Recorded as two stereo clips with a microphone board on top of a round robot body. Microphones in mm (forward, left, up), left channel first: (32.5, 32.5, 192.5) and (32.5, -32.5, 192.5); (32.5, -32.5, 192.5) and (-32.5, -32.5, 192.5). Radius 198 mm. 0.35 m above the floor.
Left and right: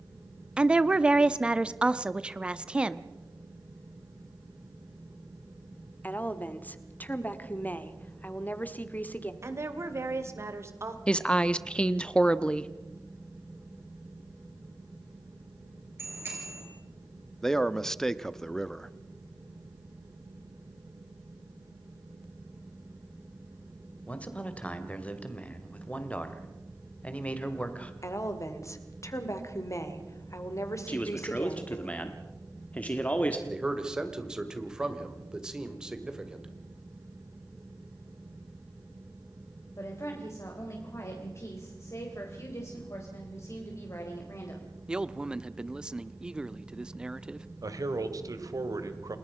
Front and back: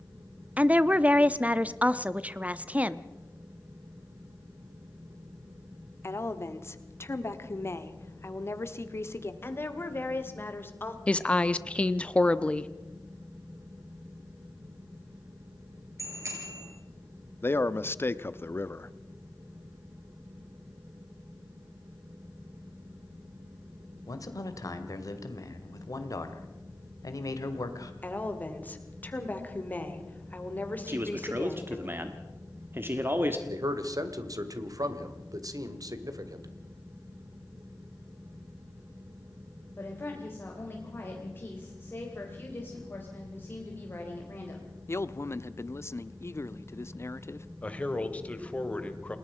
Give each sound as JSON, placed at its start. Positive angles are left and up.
{"t": 0.6, "sound": "a woman speaking", "azimuth_deg": -145, "distance_m": 1.0}
{"t": 6.0, "sound": "a woman speaking", "azimuth_deg": 35, "distance_m": 1.8}
{"t": 9.4, "sound": "a woman speaking", "azimuth_deg": -50, "distance_m": 2.5}
{"t": 11.1, "sound": "a woman speaking", "azimuth_deg": 40, "distance_m": 1.0}
{"t": 16.0, "sound": "a bicycle bell", "azimuth_deg": -145, "distance_m": 7.5}
{"t": 17.4, "sound": "a man speaking", "azimuth_deg": 10, "distance_m": 1.0}
{"t": 24.1, "sound": "a man speaking", "azimuth_deg": 20, "distance_m": 2.0}
{"t": 28.0, "sound": "a woman speaking", "azimuth_deg": 60, "distance_m": 2.5}
{"t": 30.9, "sound": "a man speaking", "azimuth_deg": 150, "distance_m": 1.8}
{"t": 33.5, "sound": "a man speaking", "azimuth_deg": -170, "distance_m": 2.0}
{"t": 39.8, "sound": "a woman speaking", "azimuth_deg": 50, "distance_m": 3.5}
{"t": 44.9, "sound": "a man speaking", "azimuth_deg": -20, "distance_m": 1.1}
{"t": 47.6, "sound": "a man speaking", "azimuth_deg": -70, "distance_m": 2.0}